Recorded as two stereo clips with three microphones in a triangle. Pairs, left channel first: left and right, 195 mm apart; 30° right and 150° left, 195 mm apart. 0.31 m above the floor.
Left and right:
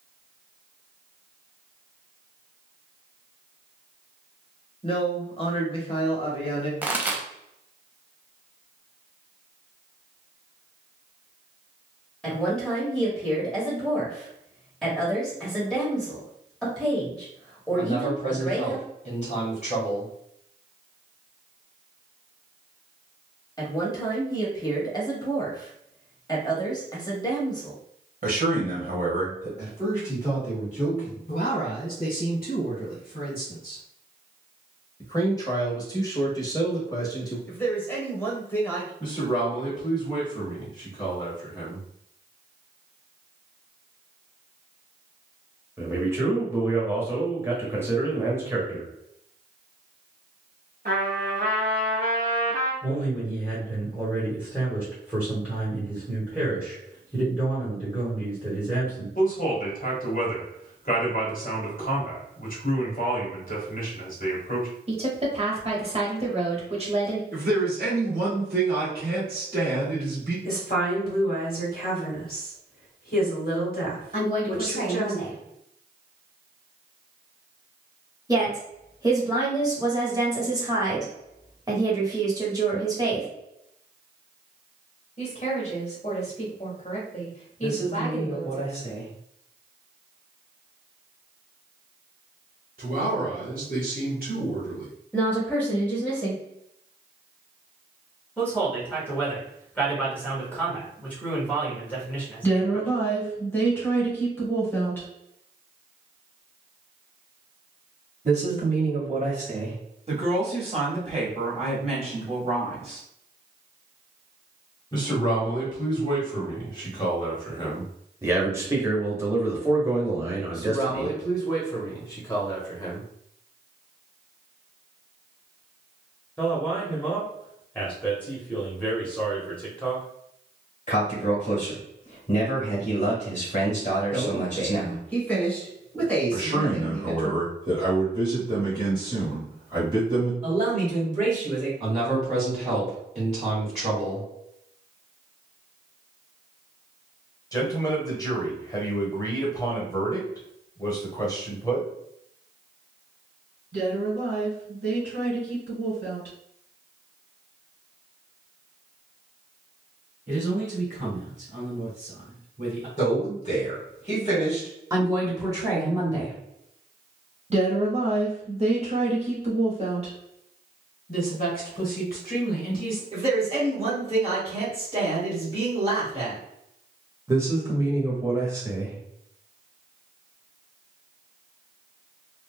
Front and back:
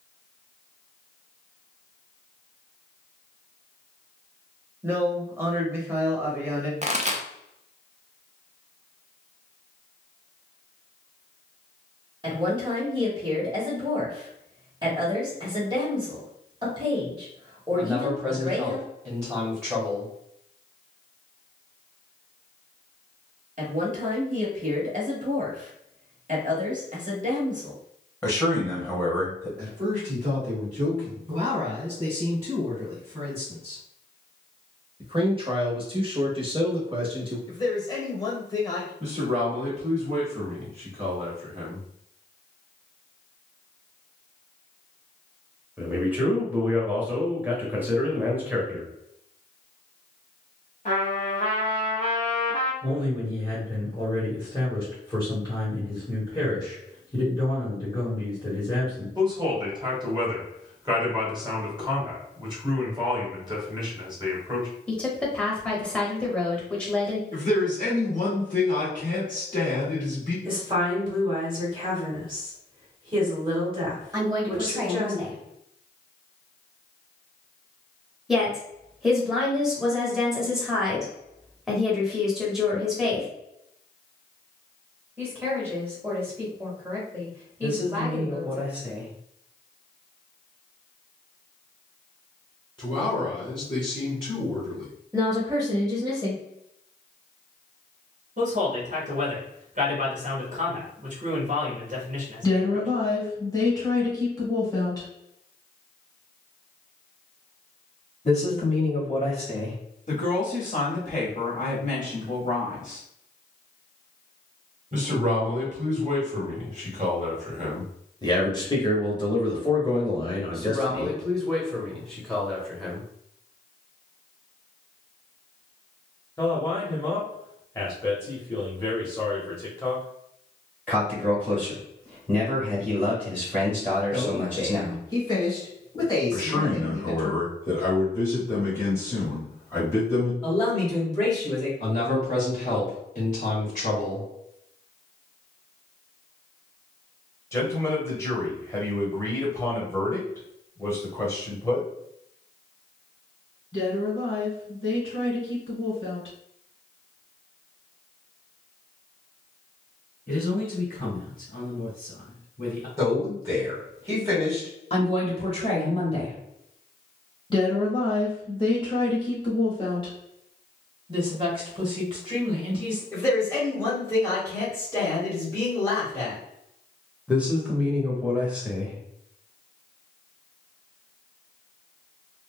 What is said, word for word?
No, Honored Mikhail Avianik. At one time he appeared as a dwarf, at others as a damsel, a page, or an even ever-present a help in time of trouble. At one time he appeared as a dwarf, at others as a damsel. Assuring them, however, that at first he thought they were joking. To our eyes, they seemed too orderly, for instance. The Crane trial was too short to settle the question to... If there is any one thing I... Mister Romilly, please wait for me, she called after him. That may be true, but we have also got to consider the man's character. Only when he had been already established for some time in his new parish did it dawn on the de Gondis that his absence... Close hold, they tacked the weather, guided by the sound of combat, which grew in volume and definition as they approached. He took the path by the side of the road, which led in... If there is any one thing I can't stand, it is be... His fine blue eyes are cavernous. He is a little deaf. I'm going to portray his name. Yet, his blindness was as dense as his hide, and he had refused to abjure his faith. These carriages, or to speak more correctly, these wagon loads... what I say. To our eyes, they seem too orderly. Not a personage is missing. Close hold, they tacked the weather, guided by the sound of combat, which grew in volume and definition as... Dead or alive, they try to keep the wolf out. This is the meaning of what I say. The girls who signed the paper I have mentioned will rise. Mister Romilly, please wait for me, she called after him. The average speaker will deliver the foregoing line on Mister destiny. Romilly, please wait for me, she called after him. Shall I wind him up? Asked Betsy, feeling very sorry for TikTok. Caught the girl closer. Never had he loved his friend's daughter so much as now. He finished with a... Assuring them, however, that I would visit them again soon. I bid them... Allow me to embrace you as a... A never-present help in time of trouble. Gentlemen of the jury, have you agreed upon a verdict? Was the question put? Dead or alive, they try to keep the wolf out. It is only to be commented on the north side, where the... So there. He finished. I'm going to portray him Monday. Dead or alive, they try to keep the wolf out. This vexed Pussy extremely, and he's... If there is any one thing I can't stand, it is being laughed at. This is the meaning of what I say.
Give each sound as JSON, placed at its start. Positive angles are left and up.
{"t": 4.8, "sound": "a man speaking", "azimuth_deg": 85, "distance_m": 0.9}
{"t": 6.8, "sound": "a pop", "azimuth_deg": -170, "distance_m": 0.5}
{"t": 12.2, "sound": "a woman speaking", "azimuth_deg": 170, "distance_m": 1.1}
{"t": 17.8, "sound": "a man speaking", "azimuth_deg": 80, "distance_m": 1.6}
{"t": 23.6, "sound": "a woman speaking", "azimuth_deg": 150, "distance_m": 1.1}
{"t": 28.2, "sound": "a man speaking", "azimuth_deg": -105, "distance_m": 1.4}
{"t": 29.6, "sound": "a man speaking", "azimuth_deg": 155, "distance_m": 1.4}
{"t": 31.3, "sound": "a man speaking", "azimuth_deg": 95, "distance_m": 1.8}
{"t": 35.0, "sound": "a man speaking", "azimuth_deg": 135, "distance_m": 0.9}
{"t": 37.5, "sound": "a man speaking", "azimuth_deg": 20, "distance_m": 1.1}
{"t": 39.0, "sound": "a man speaking", "azimuth_deg": 135, "distance_m": 1.4}
{"t": 45.8, "sound": "a man speaking", "azimuth_deg": -145, "distance_m": 0.9}
{"t": 50.9, "sound": "a trumpet", "azimuth_deg": -70, "distance_m": 1.3}
{"t": 52.8, "sound": "a man speaking", "azimuth_deg": -25, "distance_m": 1.5}
{"t": 59.1, "sound": "a man speaking", "azimuth_deg": 95, "distance_m": 1.3}
{"t": 64.9, "sound": "a woman speaking", "azimuth_deg": -110, "distance_m": 1.0}
{"t": 67.3, "sound": "a man speaking", "azimuth_deg": -70, "distance_m": 1.8}
{"t": 70.5, "sound": "a woman speaking", "azimuth_deg": 95, "distance_m": 1.4}
{"t": 74.1, "sound": "a woman speaking", "azimuth_deg": 90, "distance_m": 1.6}
{"t": 78.3, "sound": "a woman speaking", "azimuth_deg": -125, "distance_m": 1.1}
{"t": 85.2, "sound": "a woman speaking", "azimuth_deg": 80, "distance_m": 1.3}
{"t": 87.6, "sound": "a man speaking", "azimuth_deg": 75, "distance_m": 1.3}
{"t": 92.8, "sound": "a man speaking", "azimuth_deg": -85, "distance_m": 1.4}
{"t": 95.1, "sound": "a woman speaking", "azimuth_deg": 150, "distance_m": 0.9}
{"t": 98.4, "sound": "a man speaking", "azimuth_deg": 170, "distance_m": 1.2}
{"t": 102.4, "sound": "a woman speaking", "azimuth_deg": 20, "distance_m": 1.4}
{"t": 108.2, "sound": "a man speaking", "azimuth_deg": -65, "distance_m": 1.7}
{"t": 110.1, "sound": "a woman speaking", "azimuth_deg": -50, "distance_m": 1.5}
{"t": 114.9, "sound": "a man speaking", "azimuth_deg": 145, "distance_m": 1.6}
{"t": 118.2, "sound": "a man speaking", "azimuth_deg": -35, "distance_m": 0.9}
{"t": 120.5, "sound": "a man speaking", "azimuth_deg": 50, "distance_m": 1.2}
{"t": 126.4, "sound": "a man speaking", "azimuth_deg": 20, "distance_m": 0.9}
{"t": 130.9, "sound": "a man speaking", "azimuth_deg": 70, "distance_m": 1.1}
{"t": 134.1, "sound": "a man speaking", "azimuth_deg": 15, "distance_m": 1.6}
{"t": 136.3, "sound": "a man speaking", "azimuth_deg": -85, "distance_m": 1.4}
{"t": 140.4, "sound": "a man speaking", "azimuth_deg": -90, "distance_m": 1.8}
{"t": 141.8, "sound": "a man speaking", "azimuth_deg": -50, "distance_m": 1.8}
{"t": 147.5, "sound": "a man speaking", "azimuth_deg": 35, "distance_m": 1.1}
{"t": 153.7, "sound": "a woman speaking", "azimuth_deg": -90, "distance_m": 2.0}
{"t": 160.3, "sound": "a man speaking", "azimuth_deg": -50, "distance_m": 1.7}
{"t": 163.0, "sound": "a man speaking", "azimuth_deg": 85, "distance_m": 1.7}
{"t": 164.9, "sound": "a woman speaking", "azimuth_deg": -35, "distance_m": 1.2}
{"t": 167.5, "sound": "a woman speaking", "azimuth_deg": -75, "distance_m": 1.1}
{"t": 171.1, "sound": "a woman speaking", "azimuth_deg": 95, "distance_m": 1.5}
{"t": 173.1, "sound": "a man speaking", "azimuth_deg": -90, "distance_m": 1.5}
{"t": 177.3, "sound": "a man speaking", "azimuth_deg": -135, "distance_m": 0.9}